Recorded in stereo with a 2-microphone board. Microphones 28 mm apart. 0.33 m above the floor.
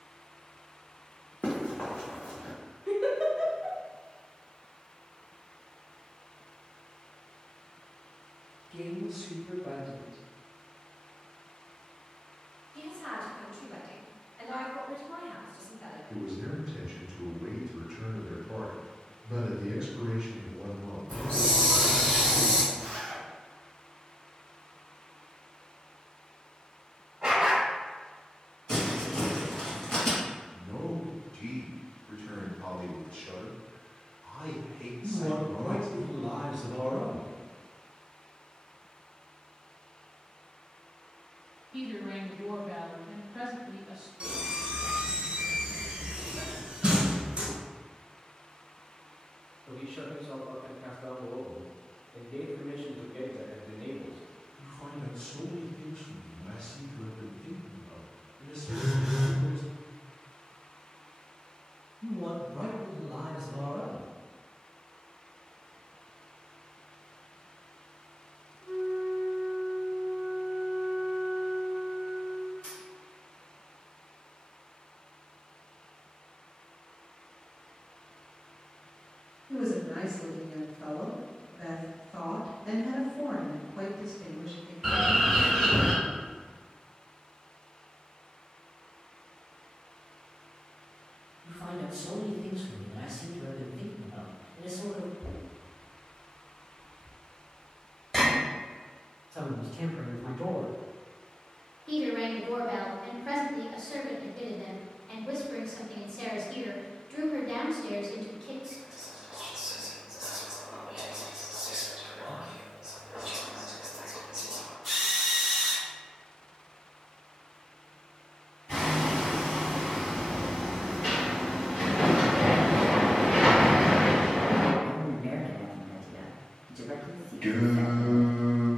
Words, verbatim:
Game super budget. He has had a country wedding, and I got rid of my house to celebrate. It was their intention to await the return of their party, but at the expiration of one month. No, indeed, returned Polly with a shudder. I hate such bright little lives of our own. Peter rang the doorbell, and presently a scream. So he shut himself up and cast down the wall, and gave permission to get there at the neighbors. You find out so many things from you, I seem to have been thinking about. In a sense, you want bright little lives of our own. He was a nice-looking young fellow, Beth thought, and had a foreign and quite distinguished figure. You find out so many things from me that I seem to have been thinking about in a sort of... Someone was tampering with my door. Peter rang the doorbell, and presently a servant admitted them, and whispering something in Sarah's ear, drew her downstairs into the kitchen. Directly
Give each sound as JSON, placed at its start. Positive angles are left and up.
{"t": 1.4, "sound": "running footsteps", "side_deg": 70, "distance_m": 1.0}
{"t": 2.9, "sound": "a giggle", "side_deg": -20, "distance_m": 0.6}
{"t": 8.7, "sound": "a woman speaking", "side_deg": -10, "distance_m": 1.1}
{"t": 12.7, "sound": "a woman speaking", "side_deg": 55, "distance_m": 1.4}
{"t": 16.1, "sound": "a man speaking", "side_deg": -10, "distance_m": 0.9}
{"t": 21.1, "sound": "a hiss", "side_deg": 55, "distance_m": 2.0}
{"t": 22.7, "sound": "a zipper", "side_deg": 45, "distance_m": 1.9}
{"t": 27.2, "sound": "a dog barking", "side_deg": -40, "distance_m": 0.7}
{"t": 28.7, "sound": "crumpling", "side_deg": 30, "distance_m": 1.6}
{"t": 30.5, "sound": "a man speaking", "side_deg": 45, "distance_m": 1.7}
{"t": 35.0, "sound": "a man speaking", "side_deg": -15, "distance_m": 1.6}
{"t": 41.7, "sound": "a woman speaking", "side_deg": -25, "distance_m": 1.1}
{"t": 44.2, "sound": "a squeak", "side_deg": -55, "distance_m": 0.5}
{"t": 49.7, "sound": "a man speaking", "side_deg": 35, "distance_m": 1.3}
{"t": 54.6, "sound": "a man speaking", "side_deg": 45, "distance_m": 1.9}
{"t": 58.7, "sound": "a phone buzzing", "side_deg": -10, "distance_m": 1.0}
{"t": 62.0, "sound": "a man speaking", "side_deg": -25, "distance_m": 1.2}
{"t": 68.6, "sound": "a flute", "side_deg": 45, "distance_m": 2.0}
{"t": 72.6, "sound": "a dropped coin", "side_deg": 55, "distance_m": 1.6}
{"t": 79.5, "sound": "a woman speaking", "side_deg": 5, "distance_m": 1.6}
{"t": 84.8, "sound": "a bird", "side_deg": 0, "distance_m": 1.0}
{"t": 91.4, "sound": "a man speaking", "side_deg": 20, "distance_m": 1.6}
{"t": 95.2, "sound": "knocking", "side_deg": 10, "distance_m": 0.8}
{"t": 99.3, "sound": "a man speaking", "side_deg": 35, "distance_m": 1.8}
{"t": 101.9, "sound": "a woman speaking", "side_deg": 30, "distance_m": 1.0}
{"t": 108.6, "sound": "whispering", "side_deg": -30, "distance_m": 0.9}
{"t": 114.8, "sound": "a drill", "side_deg": 0, "distance_m": 0.8}
{"t": 118.7, "sound": "hammering", "side_deg": 55, "distance_m": 1.9}
{"t": 124.8, "sound": "a man speaking", "side_deg": -5, "distance_m": 1.5}
{"t": 127.4, "sound": "singing", "side_deg": 50, "distance_m": 1.3}